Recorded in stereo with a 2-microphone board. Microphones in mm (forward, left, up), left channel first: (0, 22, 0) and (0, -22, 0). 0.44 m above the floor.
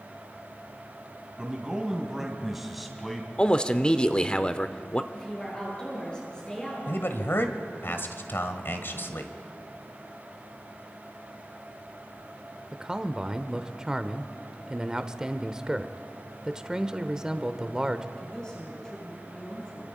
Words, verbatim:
From the golden brightness displayed... Almost immediately, however, what... If you are outdoors, stay out. Anybody hurt? Asked Tom anxiously. The Columbine looked charming in an outstanding skirt that strangely resembled the large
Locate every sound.
1.4 s a man speaking: 20° right (ahead or behind), 2.5 m; by 3.3 s 5° left (ahead or behind), 3 m
3.4 s a man speaking: 20° left (ahead or behind), 0.8 m
5.1 s a woman speaking: 20° left (ahead or behind), 8 m
6.9 s a man speaking: 55° left (ahead or behind), 1.8 m
12.7 s a man speaking: 15° right (ahead or behind), 1.0 m
18.2 s a woman speaking: 15° left (ahead or behind), 5.5 m